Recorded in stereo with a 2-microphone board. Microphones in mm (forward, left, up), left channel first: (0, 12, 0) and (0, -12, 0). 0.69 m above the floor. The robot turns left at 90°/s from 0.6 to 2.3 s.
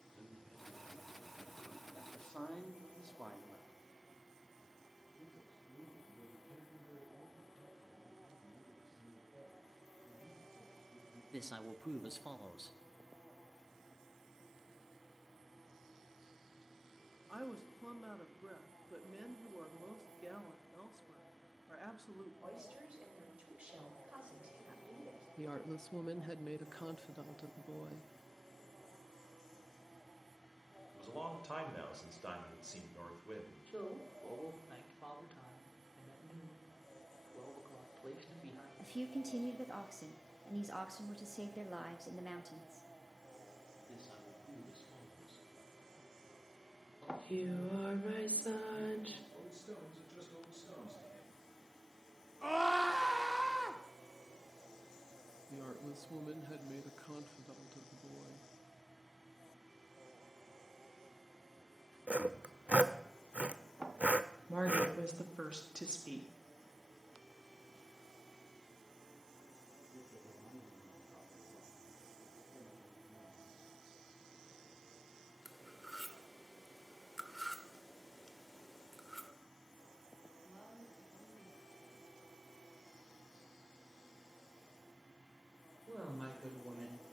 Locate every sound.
0.1 s a man speaking: 140° left, 6.5 m; by 1.9 s 25° left, 6.5 m
2.0 s a man speaking: 65° left, 1.7 m; by 3.8 s 35° left, 1.7 m
5.2 s a man speaking: 25° right (ahead or behind), 3 m
11.3 s a man speaking: 5° right (ahead or behind), 0.8 m
17.3 s a woman speaking: 20° left (ahead or behind), 1.3 m
22.4 s a woman speaking: 50° right (ahead or behind), 3.5 m
25.4 s a woman speaking: 20° left (ahead or behind), 0.6 m
30.9 s a man speaking: 35° left (ahead or behind), 2.5 m
33.7 s a man speaking: 65° left (ahead or behind), 2.0 m
38.8 s a woman speaking: centre (ahead or behind), 0.8 m
43.9 s a man speaking: 45° left (ahead or behind), 1.9 m
47.0 s singing: 75° left (ahead or behind), 1.0 m
49.3 s a man speaking: 30° right (ahead or behind), 9 m
52.4 s a scream: 10° left (ahead or behind), 1.6 m
55.5 s a woman speaking: 5° right (ahead or behind), 0.8 m
62.1 s sawing: 65° right (ahead or behind), 0.6 m
64.5 s a woman speaking: 40° right (ahead or behind), 1.3 m
69.9 s a man speaking: 25° left (ahead or behind), 7 m
75.5 s cutlery clinking: 10° right (ahead or behind), 1.1 m
80.4 s a woman speaking: 25° left (ahead or behind), 5.5 m
85.9 s a woman speaking: 45° left (ahead or behind), 3 m